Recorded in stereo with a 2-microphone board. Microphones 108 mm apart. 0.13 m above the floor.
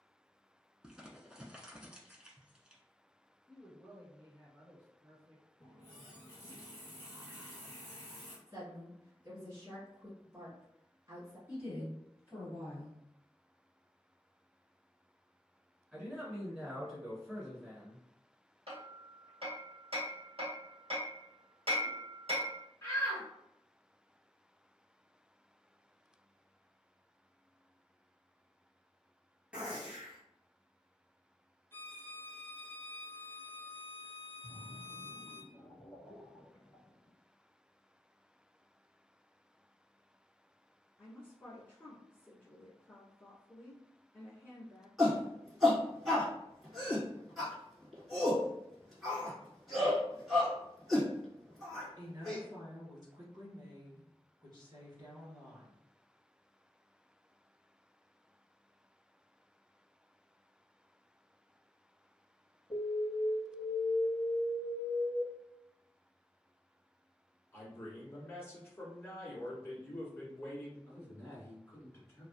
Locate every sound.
0.8 s crumpling: 10° right (ahead or behind), 0.5 m
3.5 s a man speaking: 10° right (ahead or behind), 1.3 m
5.6 s a running tap: 40° left (ahead or behind), 1.2 m
8.5 s a woman speaking: 35° right (ahead or behind), 1.6 m
11.5 s a woman speaking: 30° left (ahead or behind), 1.5 m
15.9 s a man speaking: 5° right (ahead or behind), 1.2 m
18.7 s hammering: 65° right (ahead or behind), 0.8 m
22.8 s a shout: 25° left (ahead or behind), 1.7 m
29.5 s a gunshot: 10° right (ahead or behind), 1.1 m
31.7 s a violin: 20° left (ahead or behind), 0.5 m
34.4 s a splash: 35° left (ahead or behind), 1.1 m
41.0 s a woman speaking: 20° left (ahead or behind), 1.0 m
45.0 s a shout: centre (ahead or behind), 1.9 m
52.0 s a woman speaking: 40° right (ahead or behind), 1.8 m
62.7 s an alarm: 40° left (ahead or behind), 1.8 m
67.5 s a man speaking: 20° left (ahead or behind), 1.2 m
70.9 s a man speaking: 25° left (ahead or behind), 1.7 m